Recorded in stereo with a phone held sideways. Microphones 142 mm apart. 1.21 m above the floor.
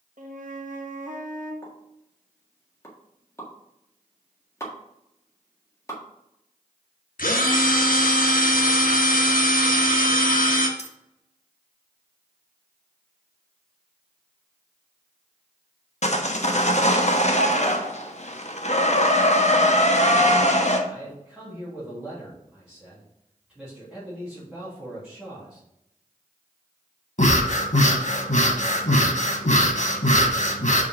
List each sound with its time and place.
0.2 s a flute: 70° right (ahead or behind), 1.3 m
1.6 s a pop: 20° left (ahead or behind), 1.8 m
7.2 s a drill: 75° left (ahead or behind), 1.1 m
10.8 s keys jangling: 55° left (ahead or behind), 0.9 m
16.0 s sawing: 50° left (ahead or behind), 1.0 m
20.9 s a man speaking: 5° right (ahead or behind), 2.5 m
27.2 s breathing: 60° left (ahead or behind), 1.1 m